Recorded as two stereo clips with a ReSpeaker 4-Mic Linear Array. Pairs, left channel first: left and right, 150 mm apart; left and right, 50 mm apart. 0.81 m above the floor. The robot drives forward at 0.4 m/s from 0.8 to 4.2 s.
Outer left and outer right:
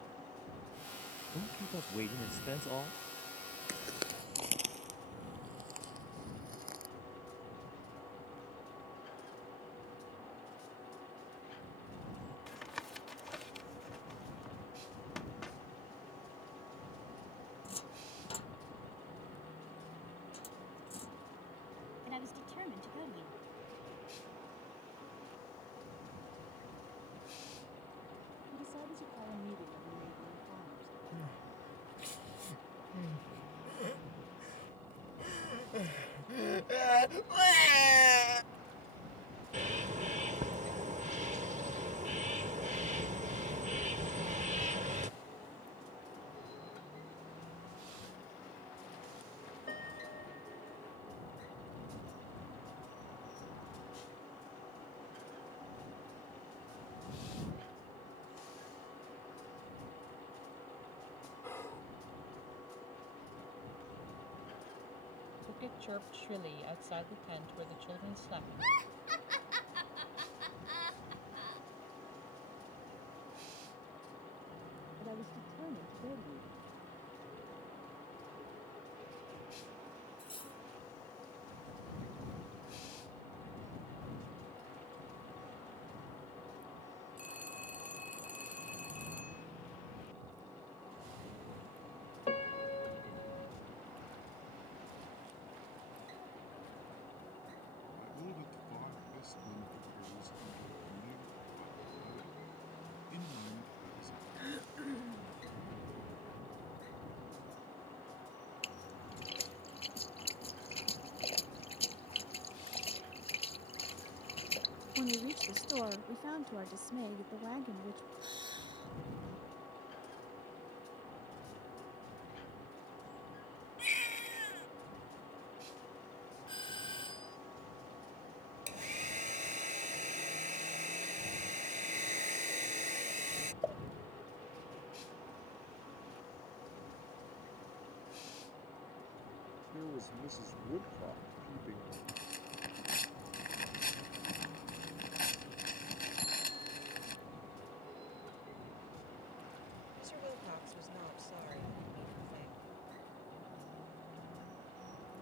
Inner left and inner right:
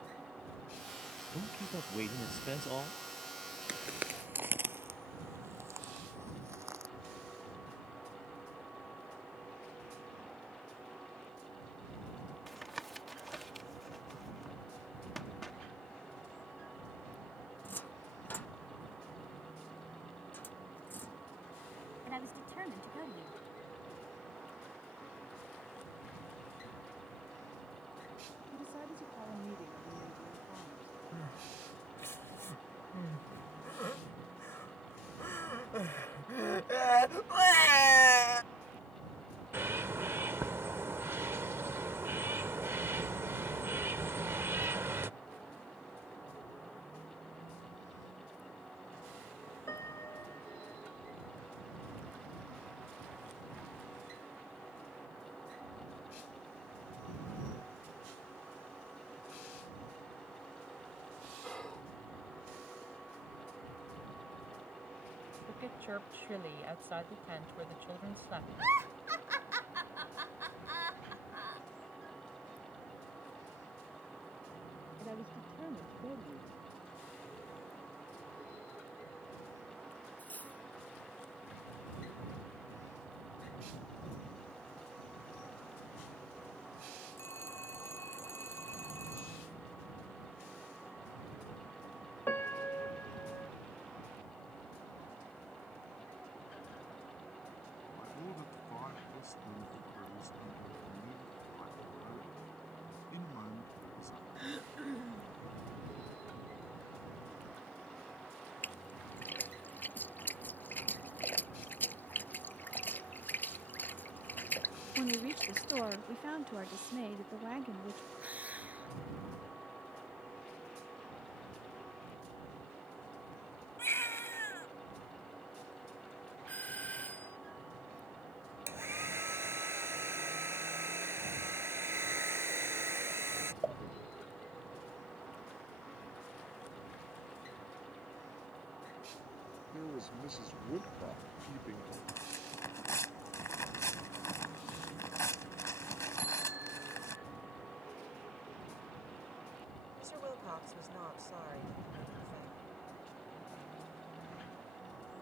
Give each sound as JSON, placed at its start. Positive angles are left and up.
{"t": 1.3, "sound": "a man speaking", "side_deg": 15}
{"t": 3.7, "sound": "footsteps", "side_deg": -20}
{"t": 12.5, "sound": "tapping", "side_deg": 5}
{"t": 17.6, "sound": "a cupboard door", "side_deg": 40}
{"t": 22.1, "sound": "a woman speaking", "side_deg": -45}
{"t": 28.5, "sound": "a woman speaking", "side_deg": -35}
{"t": 31.1, "sound": "crying", "side_deg": 65}
{"t": 39.5, "sound": "a bird", "side_deg": -55}
{"t": 49.7, "sound": "a piano", "side_deg": 80}
{"t": 61.4, "sound": "whispering", "side_deg": 20}
{"t": 65.5, "sound": "a woman speaking", "side_deg": -45}
{"t": 68.6, "sound": "a giggle", "side_deg": -60}
{"t": 75.0, "sound": "a woman speaking", "side_deg": -25}
{"t": 80.2, "sound": "cutlery clinking", "side_deg": 35}
{"t": 87.2, "sound": "a phone ringing", "side_deg": 60}
{"t": 92.3, "sound": "a piano", "side_deg": 45}
{"t": 98.0, "sound": "a man speaking", "side_deg": 85}
{"t": 104.3, "sound": "throat clearing", "side_deg": -15}
{"t": 108.6, "sound": "a splash", "side_deg": 40}
{"t": 115.0, "sound": "a woman speaking", "side_deg": -25}
{"t": 118.2, "sound": "a drill", "side_deg": -30}
{"t": 123.8, "sound": "a baby crying", "side_deg": 60}
{"t": 126.5, "sound": "a doorbell", "side_deg": 35}
{"t": 128.7, "sound": "a hair dryer", "side_deg": -55}
{"t": 133.6, "sound": "a pop", "side_deg": -5}
{"t": 139.7, "sound": "a man speaking", "side_deg": -20}
{"t": 141.9, "sound": "tearing paper", "side_deg": 75}
{"t": 146.2, "sound": "a bicycle bell", "side_deg": -35}
{"t": 150.0, "sound": "a woman speaking", "side_deg": -75}